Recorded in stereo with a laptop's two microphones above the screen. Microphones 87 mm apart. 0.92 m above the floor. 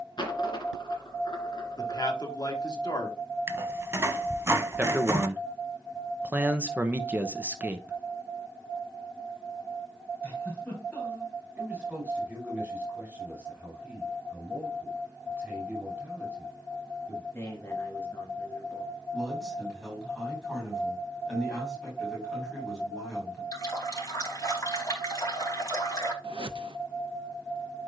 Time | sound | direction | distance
0.2 | a dropped coin | 55° left (ahead or behind) | 2.5 m
1.8 | a man speaking | 50° left (ahead or behind) | 1.6 m
3.5 | a squeak | 30° right (ahead or behind) | 0.9 m
4.8 | a man speaking | 20° right (ahead or behind) | 0.8 m
10.2 | a giggle | 15° left (ahead or behind) | 4 m
11.6 | a man speaking | 20° right (ahead or behind) | 4.5 m
17.3 | a man speaking | 30° left (ahead or behind) | 1.9 m
19.1 | a man speaking | 5° left (ahead or behind) | 6.5 m
23.5 | a running tap | 40° left (ahead or behind) | 4 m
26.2 | a whoosh | 75° right (ahead or behind) | 0.7 m